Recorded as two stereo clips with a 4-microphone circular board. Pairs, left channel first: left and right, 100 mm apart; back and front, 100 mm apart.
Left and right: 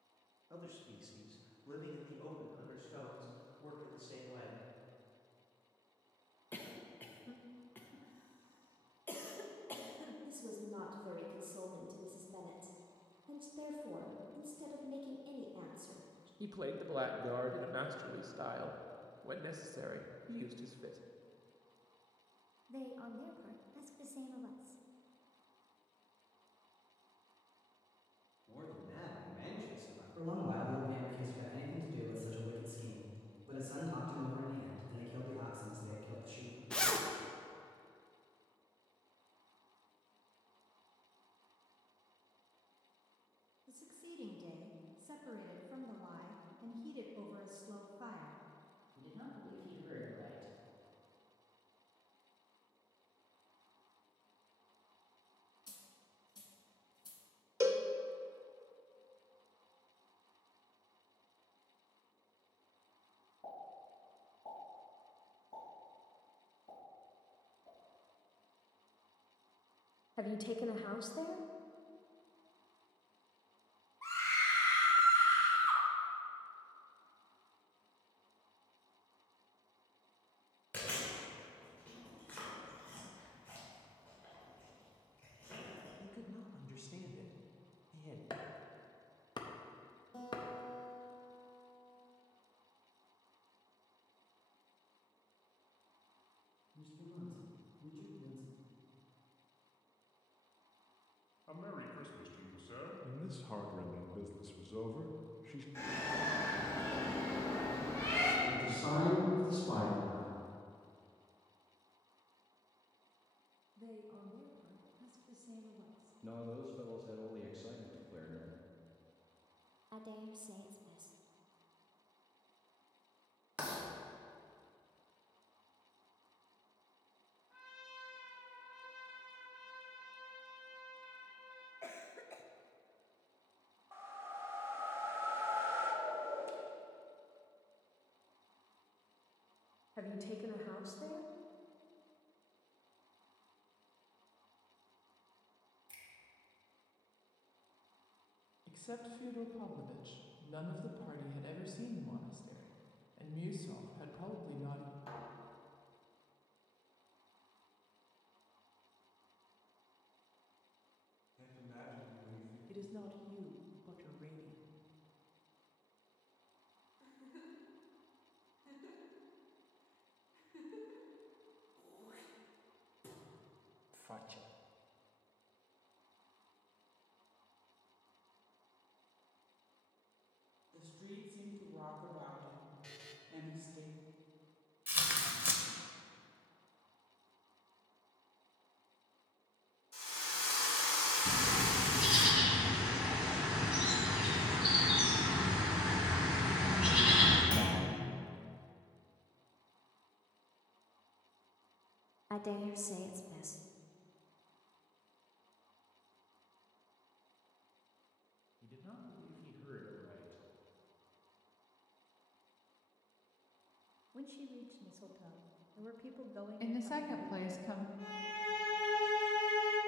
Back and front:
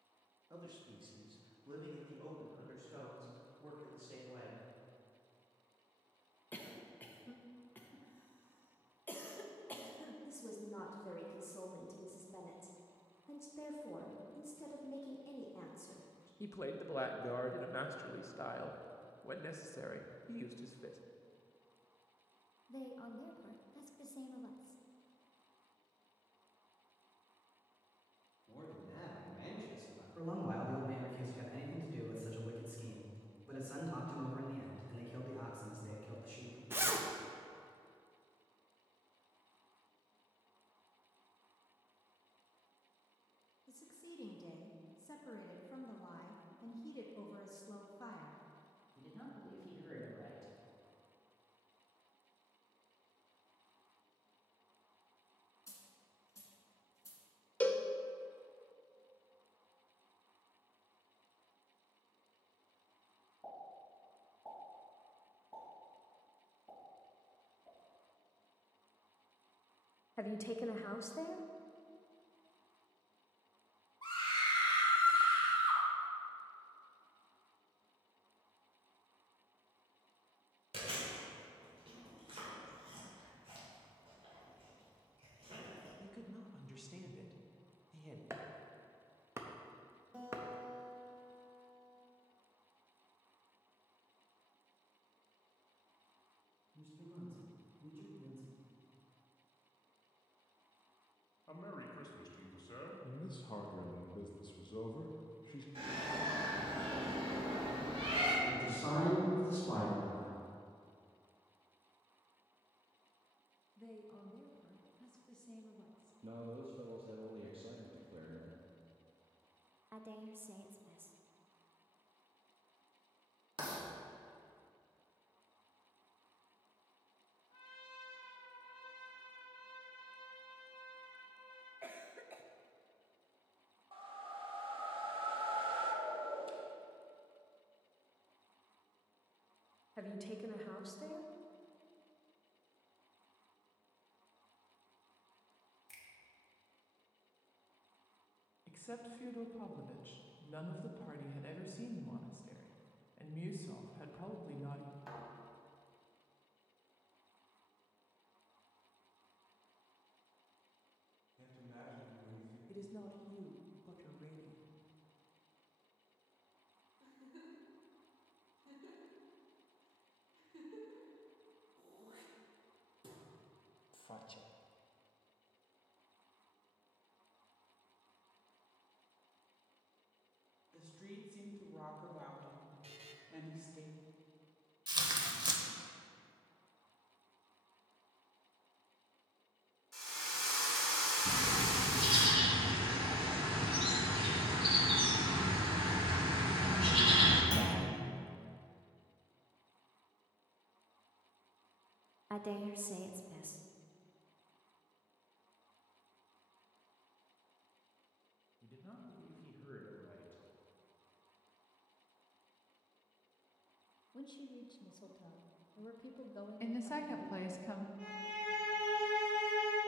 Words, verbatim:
Other species, living in the open under stones, work in the same way. This was not very consoling to Missus Bennet, and therefore, instead of making any answer, he played the blackguard in a masterly style. When necessary, he used his fit. They, on their part, ask the same of us. More than that, I'm anxious about. For a long while, the old man refused to have anything to do with such a wicked scheme. But his son talked him over in the end, and they killed the oxen as they had killed the sheep. The succeeding day, separated from the lie and heated over a slow fire. He did not believe he heard right. Have you taken a house there? Mister Lindsay, Richard Lindsay. A Merry Christmas to you, sir. When this heart-rending business was over, she... The sign of the spider. They, on their part, ask the same of us. No, those fellows had all the excitement to clear now. I dare say it's best. Have you taken a house there? Except Fyodor Pavlovich, none of the party had ever seen the monastery, and Miusov had probably not... Can't imagine anything. It is not you, but your radiant. Faccia. The street seemed to rock about him, and he stayed. I dare say it's best. He did not believe he heard it right. When she reached Mistletoe, there were people going... In the second place come...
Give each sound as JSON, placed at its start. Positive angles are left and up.
{"t": 0.5, "sound": "a man speaking", "azimuth_deg": -45, "distance_m": 1.4}
{"t": 6.5, "sound": "a cough", "azimuth_deg": 135, "distance_m": 0.8}
{"t": 10.2, "sound": "a woman speaking", "azimuth_deg": -120, "distance_m": 0.9}
{"t": 16.4, "sound": "a woman speaking", "azimuth_deg": -125, "distance_m": 0.5}
{"t": 22.7, "sound": "a woman speaking", "azimuth_deg": -145, "distance_m": 0.6}
{"t": 28.5, "sound": "a man speaking", "azimuth_deg": 140, "distance_m": 1.6}
{"t": 30.1, "sound": "a man speaking", "azimuth_deg": -80, "distance_m": 2.0}
{"t": 36.7, "sound": "a zipper", "azimuth_deg": 20, "distance_m": 0.6}
{"t": 43.7, "sound": "a woman speaking", "azimuth_deg": -130, "distance_m": 0.7}
{"t": 49.0, "sound": "a man speaking", "azimuth_deg": -100, "distance_m": 1.5}
{"t": 55.7, "sound": "a dropped coin", "azimuth_deg": 125, "distance_m": 1.5}
{"t": 57.6, "sound": "a cowbell", "azimuth_deg": -120, "distance_m": 0.5}
{"t": 63.4, "sound": "a pop", "azimuth_deg": 105, "distance_m": 2.5}
{"t": 70.2, "sound": "a woman speaking", "azimuth_deg": 125, "distance_m": 0.5}
{"t": 74.0, "sound": "a scream", "azimuth_deg": 145, "distance_m": 2.5}
{"t": 80.7, "sound": "chewing", "azimuth_deg": 15, "distance_m": 2.5}
{"t": 86.0, "sound": "a woman speaking", "azimuth_deg": 95, "distance_m": 0.8}
{"t": 88.3, "sound": "chopping", "azimuth_deg": 60, "distance_m": 0.7}
{"t": 90.1, "sound": "a guitar", "azimuth_deg": 75, "distance_m": 1.1}
{"t": 96.7, "sound": "a man speaking", "azimuth_deg": 65, "distance_m": 2.5}
{"t": 101.5, "sound": "a man speaking", "azimuth_deg": 135, "distance_m": 1.0}
{"t": 103.0, "sound": "a man speaking", "azimuth_deg": 180, "distance_m": 0.6}
{"t": 105.8, "sound": "a bird", "azimuth_deg": 25, "distance_m": 1.6}
{"t": 108.4, "sound": "a man speaking", "azimuth_deg": 115, "distance_m": 3.0}
{"t": 113.8, "sound": "a woman speaking", "azimuth_deg": -100, "distance_m": 0.7}
{"t": 116.2, "sound": "a man speaking", "azimuth_deg": -5, "distance_m": 0.7}
{"t": 119.9, "sound": "a woman speaking", "azimuth_deg": -65, "distance_m": 0.6}
{"t": 123.6, "sound": "writing", "azimuth_deg": -20, "distance_m": 1.9}
{"t": 127.5, "sound": "a trumpet", "azimuth_deg": -175, "distance_m": 1.4}
{"t": 131.8, "sound": "a cough", "azimuth_deg": 55, "distance_m": 0.6}
{"t": 133.9, "sound": "a whoosh", "azimuth_deg": -25, "distance_m": 0.7}
{"t": 140.0, "sound": "a woman speaking", "azimuth_deg": 95, "distance_m": 0.8}
{"t": 145.9, "sound": "a finger snap", "azimuth_deg": -95, "distance_m": 1.2}
{"t": 148.7, "sound": "a woman speaking", "azimuth_deg": 115, "distance_m": 0.8}
{"t": 155.1, "sound": "a thud", "azimuth_deg": 90, "distance_m": 2.5}
{"t": 161.4, "sound": "a man speaking", "azimuth_deg": 35, "distance_m": 2.5}
{"t": 162.7, "sound": "a woman speaking", "azimuth_deg": -160, "distance_m": 0.8}
{"t": 167.0, "sound": "a giggle", "azimuth_deg": 20, "distance_m": 1.4}
{"t": 171.8, "sound": "throat clearing", "azimuth_deg": 20, "distance_m": 1.1}
{"t": 173.9, "sound": "a man speaking", "azimuth_deg": -160, "distance_m": 0.6}
{"t": 180.7, "sound": "a woman speaking", "azimuth_deg": -75, "distance_m": 1.6}
{"t": 182.8, "sound": "a buzzer", "azimuth_deg": 5, "distance_m": 0.6}
{"t": 184.9, "sound": "tearing paper", "azimuth_deg": -25, "distance_m": 0.8}
{"t": 189.9, "sound": "a drill", "azimuth_deg": 95, "distance_m": 2.5}
{"t": 191.2, "sound": "a bird", "azimuth_deg": -10, "distance_m": 1.8}
{"t": 197.5, "sound": "a clunk", "azimuth_deg": 130, "distance_m": 1.7}
{"t": 202.3, "sound": "a woman speaking", "azimuth_deg": 55, "distance_m": 0.5}
{"t": 208.6, "sound": "a man speaking", "azimuth_deg": 135, "distance_m": 0.9}
{"t": 214.1, "sound": "a woman speaking", "azimuth_deg": -150, "distance_m": 0.6}
{"t": 216.6, "sound": "a woman speaking", "azimuth_deg": 130, "distance_m": 0.6}
{"t": 218.0, "sound": "a violin", "azimuth_deg": 80, "distance_m": 2.0}